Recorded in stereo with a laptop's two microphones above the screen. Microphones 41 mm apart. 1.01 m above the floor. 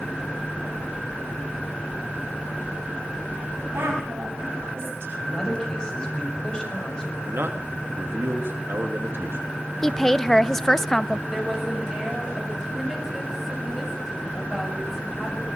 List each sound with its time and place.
3.6 s a woman speaking: 85° right, 7.5 m
5.2 s a man speaking: 20° left (ahead or behind), 6.5 m
7.2 s a man speaking: 70° right (ahead or behind), 2 m
9.8 s a woman speaking: 10° left (ahead or behind), 0.5 m
11.3 s a woman speaking: 5° right (ahead or behind), 6.5 m